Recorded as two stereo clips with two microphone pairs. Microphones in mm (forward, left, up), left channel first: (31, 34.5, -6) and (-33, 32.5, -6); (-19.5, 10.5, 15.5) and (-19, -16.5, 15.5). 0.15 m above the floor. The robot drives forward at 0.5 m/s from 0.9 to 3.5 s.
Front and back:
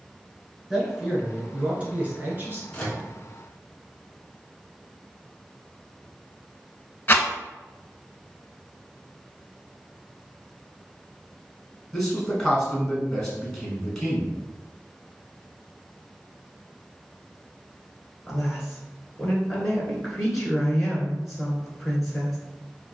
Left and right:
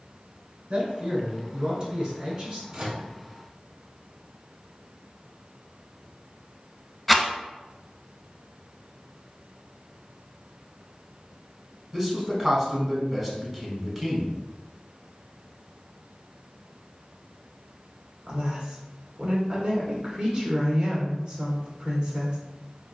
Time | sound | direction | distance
0.7 | a man speaking | 95° right | 1.3 m
2.7 | a microwave | 60° right | 1.0 m
7.1 | a rattle | straight ahead | 0.5 m
11.9 | a man speaking | 65° right | 1.0 m
18.3 | a woman speaking | 90° right | 1.4 m